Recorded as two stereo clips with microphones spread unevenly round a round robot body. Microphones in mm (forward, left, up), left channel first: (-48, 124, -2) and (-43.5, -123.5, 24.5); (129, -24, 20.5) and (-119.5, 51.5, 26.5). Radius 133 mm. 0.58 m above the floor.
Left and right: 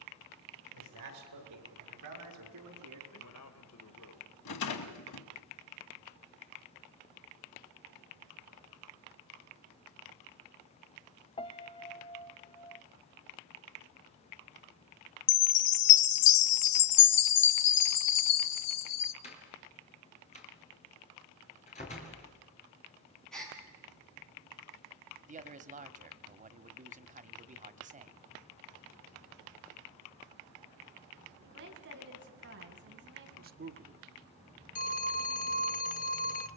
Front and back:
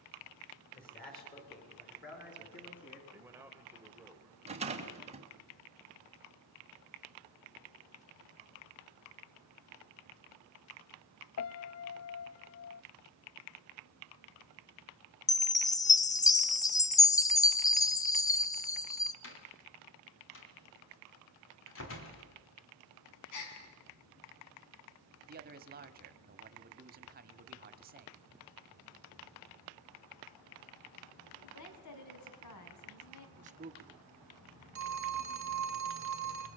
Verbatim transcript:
That's okay. The brown eyes are feeling here. They went out into the road. The other is larger, but what he would use in cutting would be hard to say. Glance at it in surprise and to make spooky.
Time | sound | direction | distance
0.7 | a man speaking | 75° right | 7.5 m
3.1 | a man speaking | 85° left | 2.5 m
4.5 | a rattle | 95° left | 2 m
11.4 | a piano | 15° left | 0.7 m
15.3 | a chime | 60° left | 0.7 m
19.2 | a door slam | 25° left | 3.5 m
23.3 | a gasp | straight ahead | 3.5 m
25.3 | a man speaking | 145° right | 1.4 m
31.4 | a woman speaking | 40° right | 5 m
33.4 | a man speaking | 140° right | 1.1 m
34.8 | a phone ringing | 145° left | 1.3 m